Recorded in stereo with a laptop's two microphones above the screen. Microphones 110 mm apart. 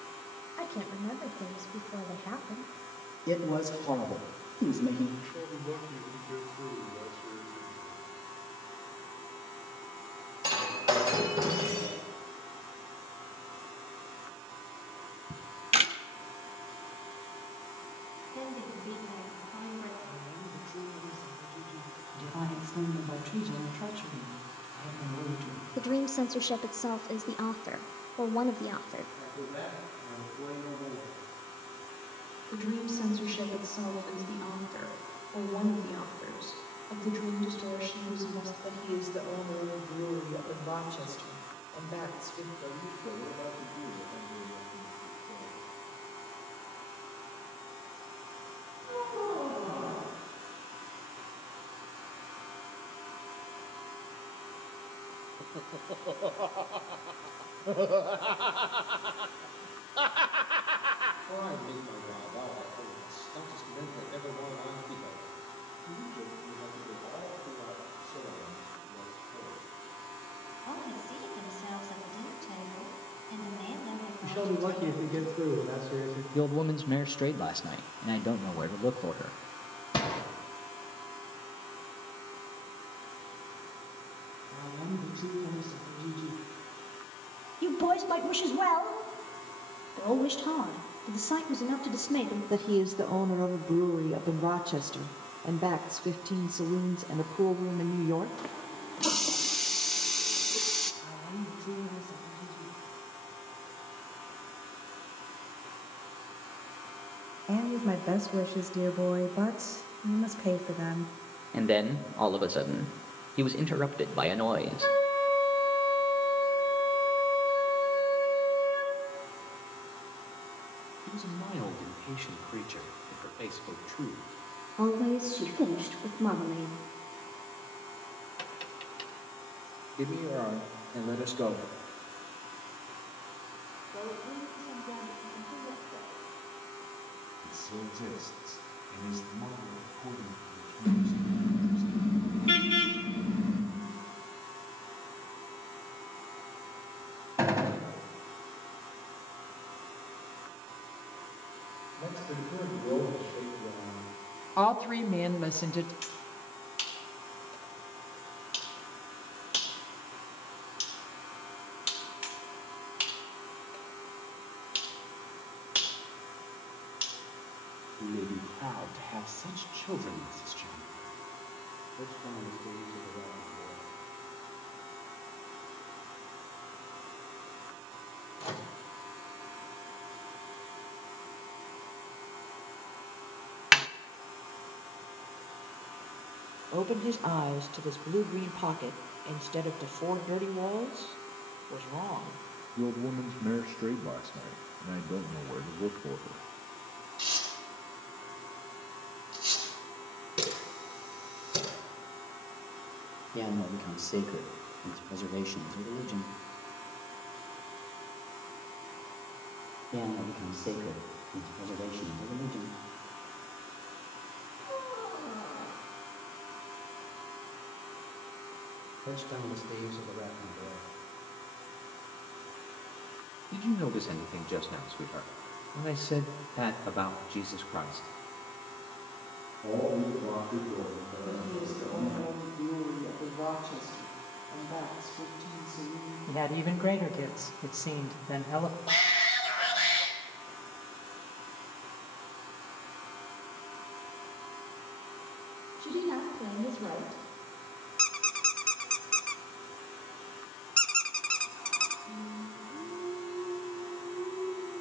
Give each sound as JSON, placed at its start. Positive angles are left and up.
{"t": 0.6, "sound": "a woman speaking", "side_deg": 20, "distance_m": 1.1}
{"t": 3.3, "sound": "a man speaking", "side_deg": 35, "distance_m": 1.7}
{"t": 5.2, "sound": "a man speaking", "side_deg": 0, "distance_m": 3.5}
{"t": 10.4, "sound": "breaking glass", "side_deg": -40, "distance_m": 7.0}
{"t": 15.3, "sound": "a camera shutter", "side_deg": -75, "distance_m": 0.8}
{"t": 18.3, "sound": "a woman speaking", "side_deg": 25, "distance_m": 8.5}
{"t": 20.0, "sound": "a woman speaking", "side_deg": 85, "distance_m": 4.5}
{"t": 22.1, "sound": "a woman speaking", "side_deg": -5, "distance_m": 6.5}
{"t": 25.8, "sound": "a woman speaking", "side_deg": 35, "distance_m": 0.5}
{"t": 29.2, "sound": "a man speaking", "side_deg": 15, "distance_m": 8.5}
{"t": 32.5, "sound": "a woman speaking", "side_deg": 50, "distance_m": 3.5}
{"t": 38.6, "sound": "a woman speaking", "side_deg": 70, "distance_m": 4.0}
{"t": 42.6, "sound": "a man speaking", "side_deg": 65, "distance_m": 6.5}
{"t": 48.8, "sound": "a squeak", "side_deg": -50, "distance_m": 9.5}
{"t": 55.4, "sound": "laughter", "side_deg": -45, "distance_m": 0.6}
{"t": 61.3, "sound": "a man speaking", "side_deg": 75, "distance_m": 5.5}
{"t": 65.8, "sound": "a man speaking", "side_deg": 30, "distance_m": 9.5}
{"t": 70.7, "sound": "a woman speaking", "side_deg": 85, "distance_m": 5.5}
{"t": 74.2, "sound": "a man speaking", "side_deg": -35, "distance_m": 2.5}
{"t": 76.3, "sound": "a man speaking", "side_deg": 45, "distance_m": 0.6}
{"t": 79.9, "sound": "a gunshot", "side_deg": 50, "distance_m": 1.5}
{"t": 84.5, "sound": "a woman speaking", "side_deg": -50, "distance_m": 7.0}
{"t": 87.6, "sound": "a woman speaking", "side_deg": 65, "distance_m": 1.9}
{"t": 92.5, "sound": "a woman speaking", "side_deg": -45, "distance_m": 0.6}
{"t": 98.4, "sound": "a running tap", "side_deg": 5, "distance_m": 1.2}
{"t": 101.0, "sound": "a woman speaking", "side_deg": 50, "distance_m": 5.0}
{"t": 107.5, "sound": "a woman speaking", "side_deg": -25, "distance_m": 0.8}
{"t": 111.5, "sound": "a man speaking", "side_deg": -15, "distance_m": 0.6}
{"t": 114.8, "sound": "a flute", "side_deg": 55, "distance_m": 4.0}
{"t": 121.1, "sound": "a man speaking", "side_deg": 75, "distance_m": 1.7}
{"t": 124.8, "sound": "a woman speaking", "side_deg": -15, "distance_m": 1.8}
{"t": 128.4, "sound": "tapping", "side_deg": 50, "distance_m": 1.2}
{"t": 130.0, "sound": "a man speaking", "side_deg": -30, "distance_m": 2.5}
{"t": 133.9, "sound": "a woman speaking", "side_deg": 45, "distance_m": 4.0}
{"t": 137.4, "sound": "a man speaking", "side_deg": -50, "distance_m": 2.5}
{"t": 140.8, "sound": "a car horn", "side_deg": 55, "distance_m": 5.0}
{"t": 147.4, "sound": "a gunshot", "side_deg": -30, "distance_m": 1.5}
{"t": 152.0, "sound": "a man speaking", "side_deg": 70, "distance_m": 6.5}
{"t": 154.6, "sound": "a woman speaking", "side_deg": 15, "distance_m": 0.7}
{"t": 156.0, "sound": "a finger snap", "side_deg": 90, "distance_m": 3.0}
{"t": 162.2, "sound": "a finger snap", "side_deg": -15, "distance_m": 3.5}
{"t": 168.0, "sound": "a woman speaking", "side_deg": -25, "distance_m": 2.0}
{"t": 172.0, "sound": "a man speaking", "side_deg": 40, "distance_m": 2.5}
{"t": 178.4, "sound": "a microwave", "side_deg": 70, "distance_m": 1.9}
{"t": 183.7, "sound": "a snare drum", "side_deg": -5, "distance_m": 0.5}
{"t": 186.7, "sound": "a woman speaking", "side_deg": -70, "distance_m": 0.8}
{"t": 192.8, "sound": "a man speaking", "side_deg": -35, "distance_m": 0.7}
{"t": 197.2, "sound": "tearing paper", "side_deg": -55, "distance_m": 4.5}
{"t": 200.4, "sound": "a camera shutter", "side_deg": -55, "distance_m": 4.0}
{"t": 203.3, "sound": "a man speaking", "side_deg": 30, "distance_m": 0.9}
{"t": 209.9, "sound": "a man speaking", "side_deg": -15, "distance_m": 2.0}
{"t": 214.6, "sound": "a squeak", "side_deg": 55, "distance_m": 0.7}
{"t": 219.1, "sound": "a man speaking", "side_deg": -40, "distance_m": 3.5}
{"t": 223.5, "sound": "a man speaking", "side_deg": 55, "distance_m": 0.7}
{"t": 229.6, "sound": "a man speaking", "side_deg": -50, "distance_m": 9.5}
{"t": 231.2, "sound": "a woman speaking", "side_deg": 45, "distance_m": 7.0}
{"t": 236.3, "sound": "a man speaking", "side_deg": 35, "distance_m": 1.3}
{"t": 238.9, "sound": "a shout", "side_deg": 60, "distance_m": 1.1}
{"t": 245.8, "sound": "a woman speaking", "side_deg": -35, "distance_m": 3.0}
{"t": 248.0, "sound": "a squeak", "side_deg": 10, "distance_m": 0.5}
{"t": 252.1, "sound": "singing", "side_deg": -10, "distance_m": 2.5}